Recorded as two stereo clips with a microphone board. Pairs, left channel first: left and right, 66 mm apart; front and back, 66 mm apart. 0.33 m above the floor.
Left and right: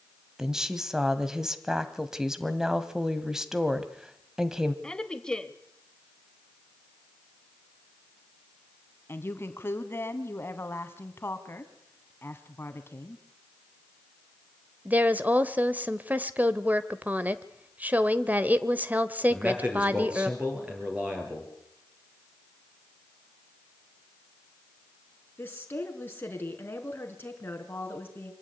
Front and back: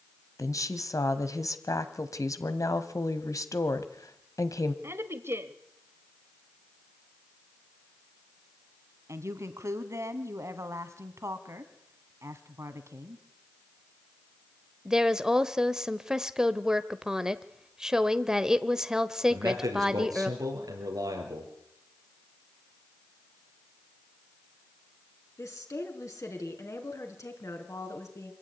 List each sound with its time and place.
0.4 s a woman speaking: 10° right, 1.7 m
4.8 s a woman speaking: 165° left, 1.4 m
9.1 s a woman speaking: 140° left, 2 m
14.8 s a woman speaking: 110° right, 1.0 m
19.3 s a man speaking: 160° right, 6 m
25.4 s a woman speaking: 30° left, 4 m